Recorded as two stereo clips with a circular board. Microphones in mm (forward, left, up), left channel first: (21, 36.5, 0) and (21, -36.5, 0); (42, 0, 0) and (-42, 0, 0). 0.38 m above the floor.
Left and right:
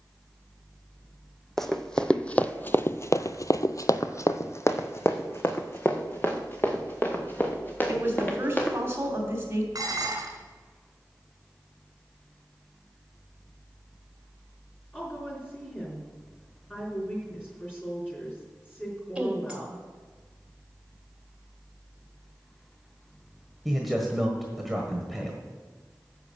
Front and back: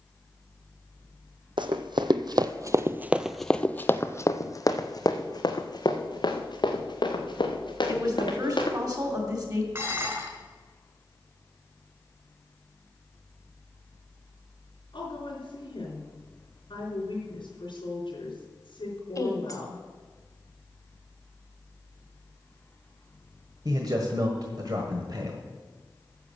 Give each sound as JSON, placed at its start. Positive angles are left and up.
{"t": 1.6, "sound": "running footsteps", "azimuth_deg": 175, "distance_m": 1.0}
{"t": 7.9, "sound": "a woman speaking", "azimuth_deg": -145, "distance_m": 3.0}
{"t": 9.8, "sound": "dishes clattering", "azimuth_deg": -125, "distance_m": 2.5}
{"t": 14.9, "sound": "a woman speaking", "azimuth_deg": 25, "distance_m": 4.0}
{"t": 19.1, "sound": "a woman speaking", "azimuth_deg": -15, "distance_m": 1.8}
{"t": 23.6, "sound": "a man speaking", "azimuth_deg": 180, "distance_m": 1.4}